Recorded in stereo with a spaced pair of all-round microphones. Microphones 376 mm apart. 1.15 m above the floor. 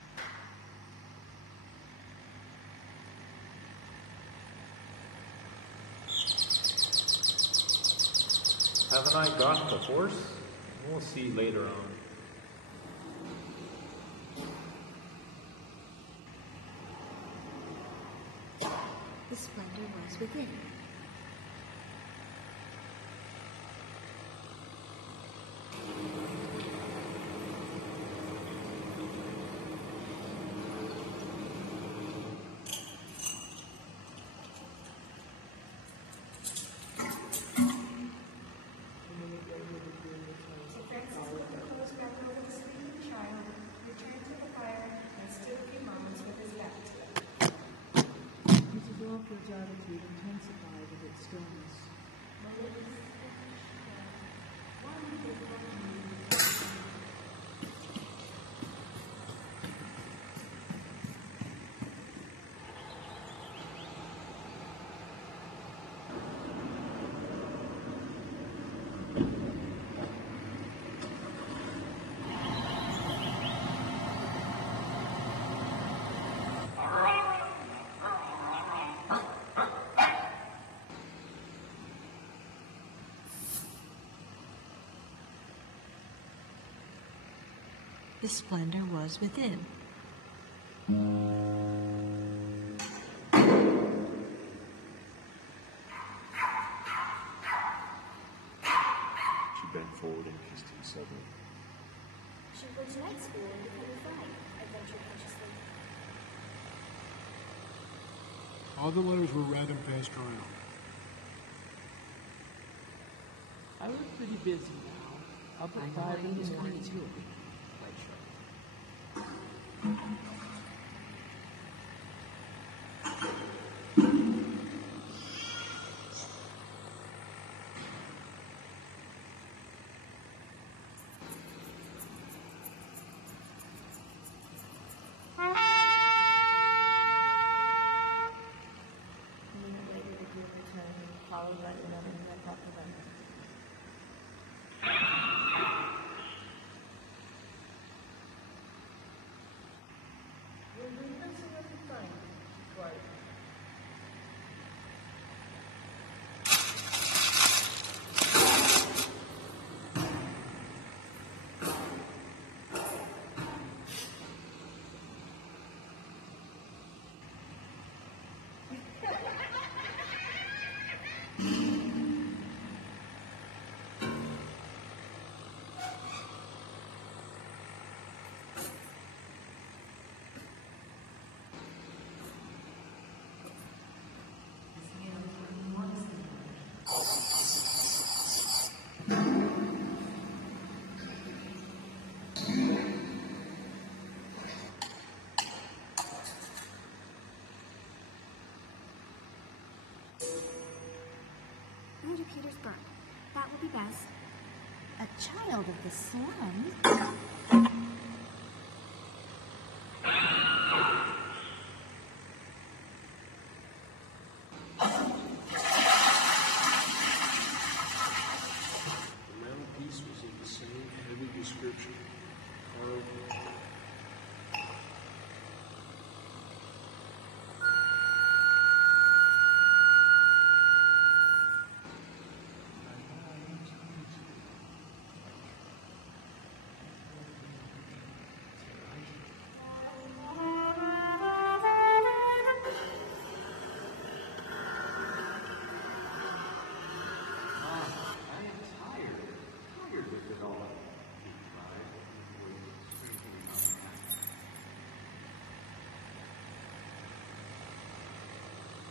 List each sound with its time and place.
0.2 s a clap: 20° left (ahead or behind), 3.5 m
6.1 s a doorbell: 35° right (ahead or behind), 0.8 m
8.9 s a man speaking: 50° right (ahead or behind), 1.4 m
12.6 s a sliding door: 20° right (ahead or behind), 8 m
19.3 s a woman speaking: 40° right (ahead or behind), 1.9 m
25.7 s frying: 55° right (ahead or behind), 9 m
32.7 s cutlery clinking: 15° right (ahead or behind), 4.5 m
37.0 s a toilet flushing: 65° left (ahead or behind), 2.5 m
39.1 s a woman speaking: 20° left (ahead or behind), 3 m
40.7 s a woman speaking: 60° right (ahead or behind), 6 m
47.2 s tape being pulled: 65° right (ahead or behind), 0.6 m
48.7 s a woman speaking: 10° left (ahead or behind), 2 m
52.4 s a woman speaking: 50° right (ahead or behind), 5 m
56.3 s breaking glass: 10° left (ahead or behind), 2 m
57.6 s running footsteps: 35° right (ahead or behind), 1.4 m; by 62.3 s 60° right (ahead or behind), 4 m
62.5 s a bird: centre (ahead or behind), 0.8 m
66.1 s a door slam: 35° right (ahead or behind), 1.8 m
72.2 s a bird: 65° right (ahead or behind), 1.8 m
76.8 s a dog barking: 55° left (ahead or behind), 2 m
83.3 s a whoosh: 65° left (ahead or behind), 4.5 m
88.2 s a woman speaking: 55° right (ahead or behind), 0.6 m
90.9 s a guitar: 80° left, 4 m
92.8 s a door slam: 90° right, 8.5 m
95.9 s a dog barking: centre (ahead or behind), 8.5 m
99.5 s a man speaking: 20° right (ahead or behind), 1.2 m
102.5 s a woman speaking: 65° right (ahead or behind), 3 m
108.8 s a man speaking: 60° left (ahead or behind), 0.6 m
113.8 s a woman speaking: 85° right, 0.8 m
115.8 s a man speaking: 65° right (ahead or behind), 2.5 m
119.2 s a toilet flushing: 45° right (ahead or behind), 4.5 m
125.1 s a baby crying: 70° right (ahead or behind), 9.5 m
127.8 s a gunshot: 60° right (ahead or behind), 8 m
131.0 s keys jangling: 40° right (ahead or behind), 2.5 m
135.4 s a trumpet: 50° right (ahead or behind), 1.0 m
139.5 s a woman speaking: 65° right (ahead or behind), 2.5 m
144.7 s a scream: 25° left (ahead or behind), 9 m
150.7 s a woman speaking: 10° left (ahead or behind), 6 m
156.4 s crumpling: 45° right (ahead or behind), 1.0 m
158.1 s cutlery clinking: 45° right (ahead or behind), 7.5 m
163.9 s tearing paper: 15° left (ahead or behind), 6 m
168.7 s laughter: 25° left (ahead or behind), 0.5 m
171.4 s a rattle: 75° left (ahead or behind), 2 m
174.0 s a piano: 45° left (ahead or behind), 0.7 m
175.7 s a squeak: 25° left (ahead or behind), 1.7 m
178.3 s cutlery clinking: 40° left (ahead or behind), 0.7 m
184.7 s a woman speaking: 40° right (ahead or behind), 9.5 m
186.9 s writing: 10° right (ahead or behind), 1.4 m
189.0 s dripping: 25° left (ahead or behind), 1.4 m
194.8 s breaking glass: 65° left (ahead or behind), 5.5 m
200.2 s a chime: 40° right (ahead or behind), 7.5 m
202.0 s a woman speaking: 45° left (ahead or behind), 0.8 m
205.0 s a woman speaking: 65° right (ahead or behind), 0.8 m
206.8 s a toilet flushing: 5° right (ahead or behind), 0.6 m
209.9 s a scream: 25° left (ahead or behind), 7 m
214.8 s a toilet flushing: 65° left (ahead or behind), 1.1 m
219.3 s a man speaking: 30° left (ahead or behind), 3 m
223.3 s a clink: 75° right (ahead or behind), 6 m
227.6 s a flute: 60° right (ahead or behind), 0.5 m
232.8 s a man speaking: centre (ahead or behind), 6 m
239.6 s a flute: 75° left (ahead or behind), 1.8 m
242.6 s a zipper: 40° left (ahead or behind), 1.4 m
247.6 s a man speaking: 65° left (ahead or behind), 3.5 m
252.9 s keys jangling: 60° right (ahead or behind), 1.0 m